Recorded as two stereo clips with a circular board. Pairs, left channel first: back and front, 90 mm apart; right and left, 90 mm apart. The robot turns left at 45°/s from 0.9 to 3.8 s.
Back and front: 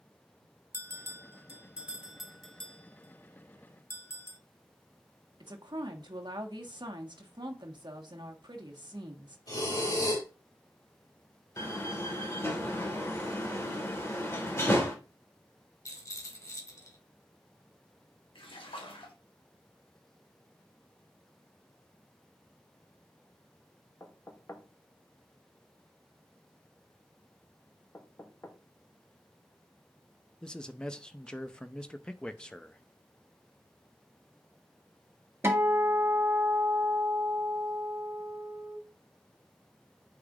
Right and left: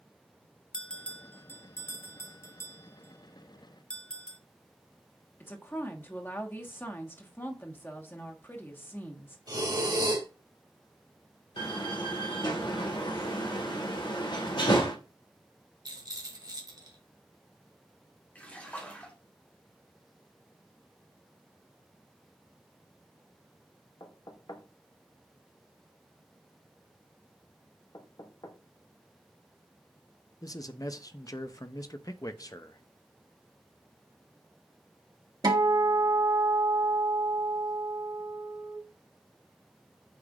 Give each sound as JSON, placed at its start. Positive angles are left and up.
{"t": 0.7, "sound": "a bell", "azimuth_deg": -25, "distance_m": 0.7}
{"t": 5.4, "sound": "a woman speaking", "azimuth_deg": -25, "distance_m": 1.3}
{"t": 9.5, "sound": "breathing", "azimuth_deg": 135, "distance_m": 2.0}
{"t": 11.6, "sound": "a door slam", "azimuth_deg": -120, "distance_m": 1.7}
{"t": 15.8, "sound": "a rattle", "azimuth_deg": 130, "distance_m": 1.3}
{"t": 18.4, "sound": "a splash", "azimuth_deg": -165, "distance_m": 1.3}
{"t": 24.0, "sound": "knocking", "azimuth_deg": -120, "distance_m": 1.0}
{"t": 30.4, "sound": "a man speaking", "azimuth_deg": -105, "distance_m": 0.6}
{"t": 35.4, "sound": "a guitar", "azimuth_deg": 60, "distance_m": 1.4}